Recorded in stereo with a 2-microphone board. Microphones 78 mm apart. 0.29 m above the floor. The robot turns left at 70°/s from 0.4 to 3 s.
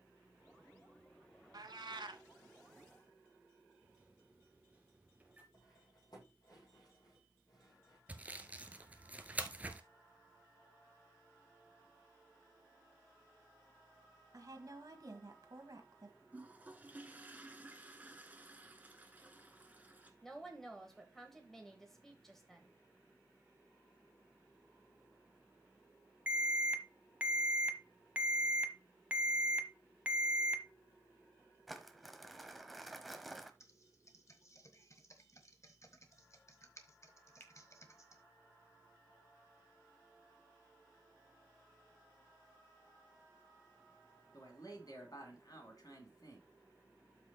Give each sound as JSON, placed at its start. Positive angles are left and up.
{"t": 1.5, "sound": "a cat meowing", "azimuth_deg": -60, "distance_m": 0.7}
{"t": 3.8, "sound": "a microwave", "side_deg": -20, "distance_m": 3.0}
{"t": 5.5, "sound": "cutlery clinking", "side_deg": 60, "distance_m": 7.0}
{"t": 8.1, "sound": "sawing", "side_deg": -20, "distance_m": 0.9}
{"t": 14.3, "sound": "a woman speaking", "side_deg": -50, "distance_m": 1.7}
{"t": 16.3, "sound": "a toilet flushing", "side_deg": -20, "distance_m": 1.0}
{"t": 20.2, "sound": "a woman speaking", "side_deg": 5, "distance_m": 1.2}
{"t": 26.3, "sound": "an alarm", "side_deg": -20, "distance_m": 1.2}
{"t": 31.7, "sound": "crumpling", "side_deg": 0, "distance_m": 0.9}
{"t": 33.6, "sound": "typing on a keyboard", "side_deg": 40, "distance_m": 1.2}
{"t": 37.4, "sound": "a finger snap", "side_deg": 30, "distance_m": 1.2}
{"t": 44.3, "sound": "a man speaking", "side_deg": 55, "distance_m": 2.5}